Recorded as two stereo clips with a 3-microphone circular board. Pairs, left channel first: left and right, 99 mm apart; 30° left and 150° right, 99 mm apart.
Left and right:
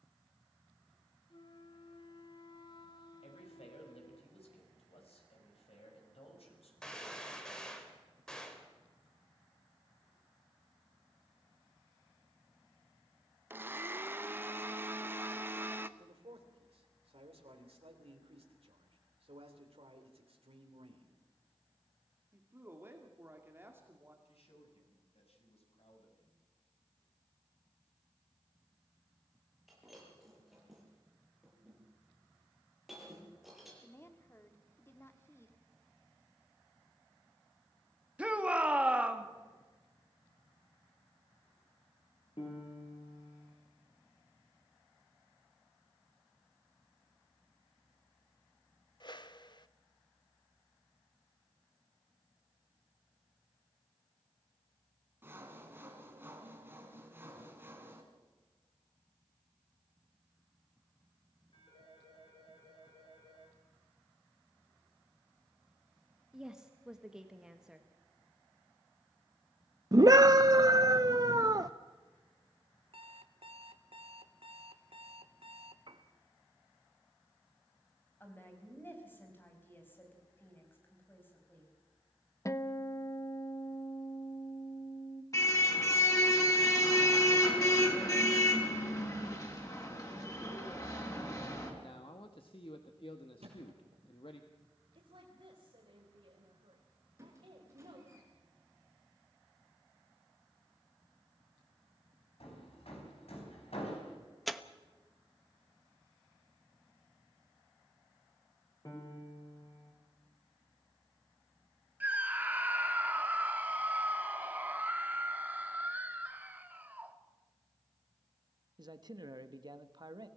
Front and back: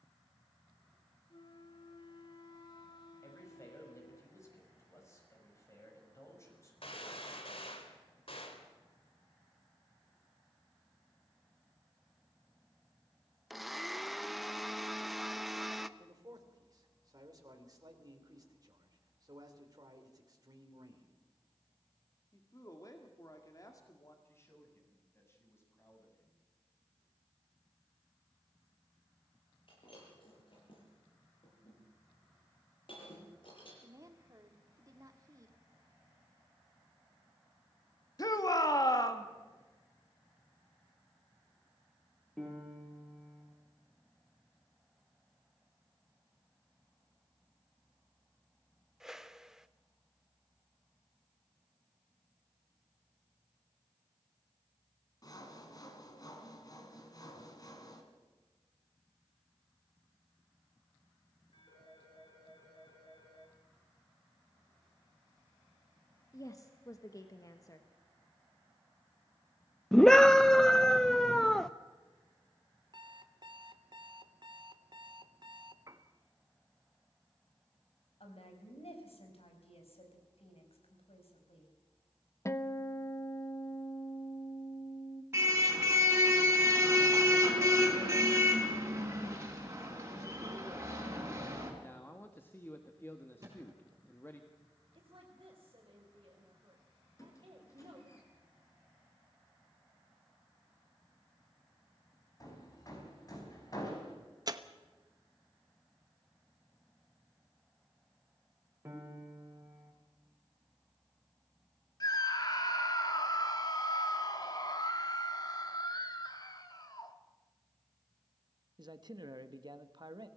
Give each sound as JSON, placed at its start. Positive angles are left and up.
{"t": 1.3, "sound": "a flute", "azimuth_deg": 60, "distance_m": 1.3}
{"t": 3.2, "sound": "a man speaking", "azimuth_deg": 90, "distance_m": 6.0}
{"t": 6.8, "sound": "a gunshot", "azimuth_deg": 10, "distance_m": 3.0}
{"t": 13.5, "sound": "a blender", "azimuth_deg": -60, "distance_m": 0.8}
{"t": 16.0, "sound": "a man speaking", "azimuth_deg": -100, "distance_m": 2.5}
{"t": 22.3, "sound": "a man speaking", "azimuth_deg": -25, "distance_m": 2.0}
{"t": 24.2, "sound": "a man speaking", "azimuth_deg": 95, "distance_m": 5.0}
{"t": 29.7, "sound": "breaking glass", "azimuth_deg": 0, "distance_m": 8.0}
{"t": 33.8, "sound": "a woman speaking", "azimuth_deg": 155, "distance_m": 1.8}
{"t": 38.2, "sound": "a shout", "azimuth_deg": -15, "distance_m": 1.8}
{"t": 42.4, "sound": "a piano", "azimuth_deg": 115, "distance_m": 5.5}
{"t": 49.0, "sound": "a whoosh", "azimuth_deg": 125, "distance_m": 0.7}
{"t": 55.2, "sound": "sawing", "azimuth_deg": -20, "distance_m": 3.0}
{"t": 61.5, "sound": "a phone ringing", "azimuth_deg": 65, "distance_m": 9.5}
{"t": 66.3, "sound": "a woman speaking", "azimuth_deg": -10, "distance_m": 1.2}
{"t": 69.9, "sound": "a scream", "azimuth_deg": -55, "distance_m": 0.5}
{"t": 72.9, "sound": "an alarm clock", "azimuth_deg": -110, "distance_m": 1.3}
{"t": 75.9, "sound": "a piano", "azimuth_deg": -105, "distance_m": 1.3}
{"t": 78.2, "sound": "a woman speaking", "azimuth_deg": 20, "distance_m": 4.5}
{"t": 82.5, "sound": "a guitar", "azimuth_deg": 60, "distance_m": 0.7}
{"t": 85.3, "sound": "a car horn", "azimuth_deg": 145, "distance_m": 4.5}
{"t": 91.8, "sound": "a man speaking", "azimuth_deg": 95, "distance_m": 1.4}
{"t": 93.4, "sound": "a thud", "azimuth_deg": -90, "distance_m": 5.0}
{"t": 95.0, "sound": "a woman speaking", "azimuth_deg": -110, "distance_m": 3.5}
{"t": 97.2, "sound": "a squeak", "azimuth_deg": -30, "distance_m": 4.0}
{"t": 102.4, "sound": "hammering", "azimuth_deg": 80, "distance_m": 5.0}
{"t": 104.5, "sound": "tearing paper", "azimuth_deg": 180, "distance_m": 1.0}
{"t": 108.8, "sound": "a piano", "azimuth_deg": 145, "distance_m": 3.5}
{"t": 112.0, "sound": "a scream", "azimuth_deg": -15, "distance_m": 1.8}
{"t": 118.8, "sound": "a man speaking", "azimuth_deg": -120, "distance_m": 1.2}